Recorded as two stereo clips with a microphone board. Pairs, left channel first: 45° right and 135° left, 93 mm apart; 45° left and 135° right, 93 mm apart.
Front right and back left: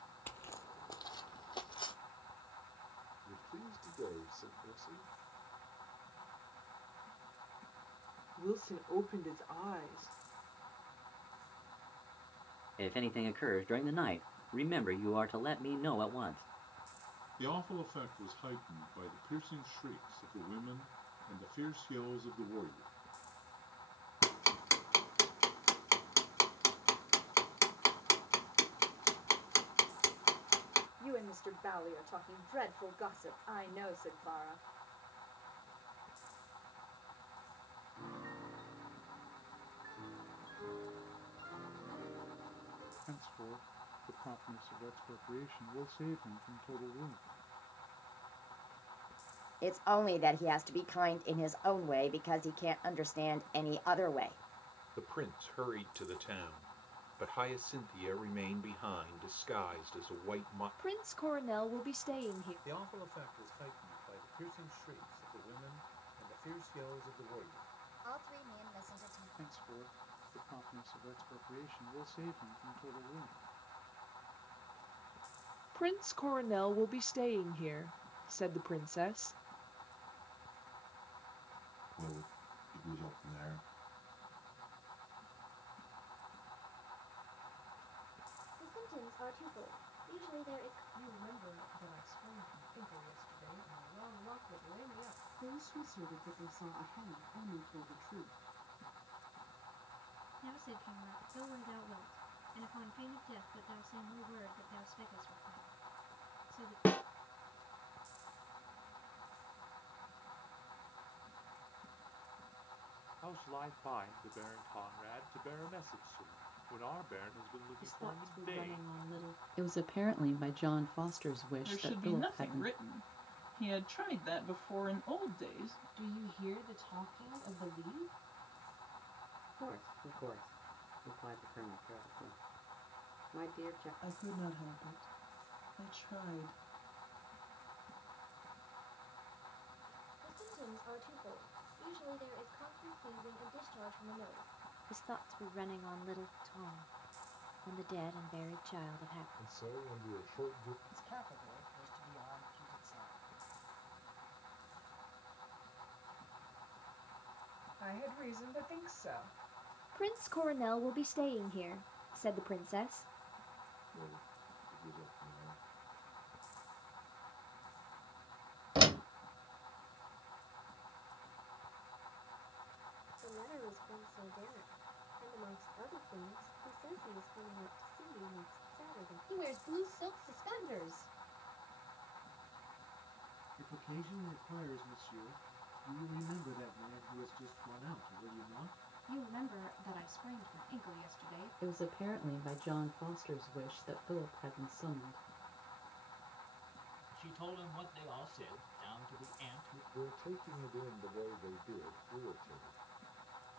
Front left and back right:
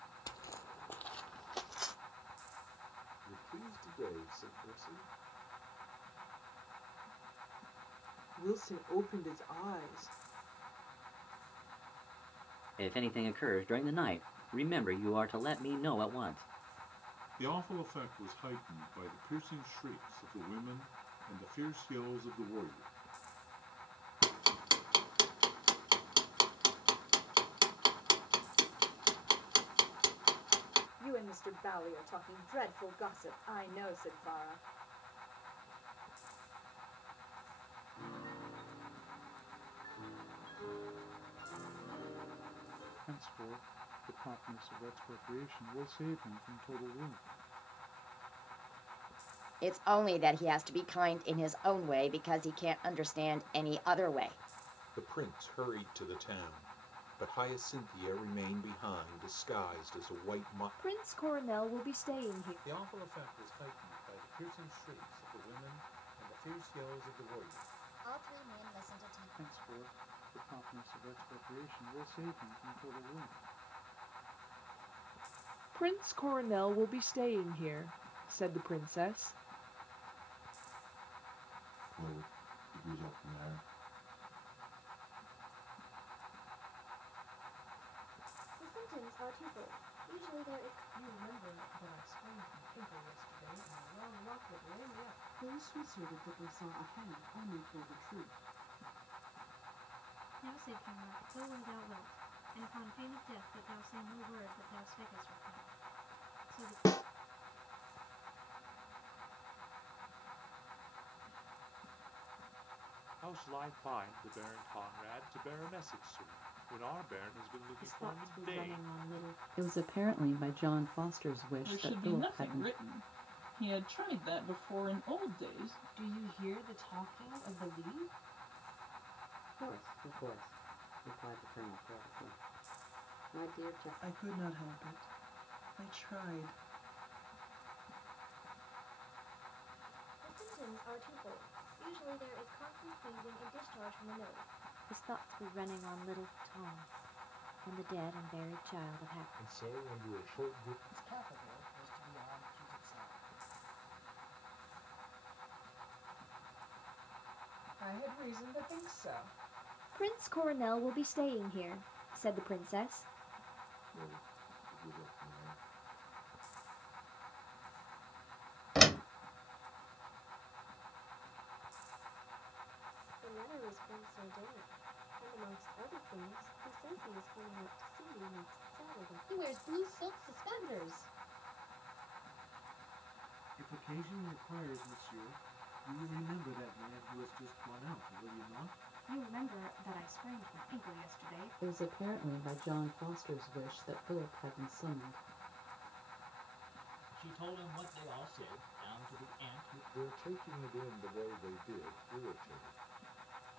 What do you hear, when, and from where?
0.3 s footsteps: 15° left, 0.7 m; by 1.9 s 50° right, 1.0 m
3.2 s a man speaking: 95° left, 1.4 m
8.4 s a woman speaking: 75° left, 1.2 m
12.8 s a man speaking: 5° right, 0.8 m
17.4 s a man speaking: 165° left, 3.5 m
24.2 s ticking: 105° right, 1.1 m
31.0 s a woman speaking: 85° left, 1.6 m
38.0 s a piano: 85° left, 2 m
43.1 s a man speaking: 75° right, 0.7 m
49.6 s a woman speaking: 60° right, 0.7 m
55.0 s a man speaking: 65° left, 1.1 m
60.8 s a woman speaking: 30° left, 0.7 m
62.6 s a man speaking: 175° right, 1.3 m
68.0 s a woman speaking: 175° right, 2.0 m
69.4 s a man speaking: 130° right, 1.2 m
75.8 s a woman speaking: 110° right, 0.7 m
82.0 s a man speaking: 110° right, 2.5 m
88.6 s a woman speaking: 105° right, 1.9 m
91.0 s a woman speaking: 85° left, 2.5 m
95.4 s a woman speaking: straight behind, 3 m
100.4 s a woman speaking: 150° left, 4 m
106.8 s a snare drum: 15° left, 0.6 m
113.2 s a man speaking: 65° right, 0.8 m
117.8 s a woman speaking: 160° left, 3.5 m
119.6 s a woman speaking: 145° right, 0.7 m
121.7 s a woman speaking: 130° right, 2.5 m
126.0 s a woman speaking: 125° left, 3.5 m
129.6 s a man speaking: 70° left, 1.0 m
134.0 s a woman speaking: 55° right, 2 m
140.2 s a woman speaking: 120° left, 2.0 m
144.9 s a woman speaking: 110° right, 0.7 m
149.4 s a man speaking: 35° right, 1.4 m
150.8 s a man speaking: 145° right, 3 m
157.8 s a woman speaking: 170° right, 3.5 m
159.9 s a woman speaking: straight ahead, 0.7 m
163.9 s a man speaking: 150° left, 3.5 m
168.8 s a door slam: 135° left, 1.7 m
173.2 s a woman speaking: 170° right, 2 m
179.3 s a woman speaking: 175° right, 3 m
183.6 s a man speaking: 160° left, 4 m
189.1 s a woman speaking: 160° left, 4 m
191.6 s a woman speaking: 155° right, 1.5 m
197.1 s a man speaking: 135° right, 4 m
199.9 s a man speaking: 140° left, 1.2 m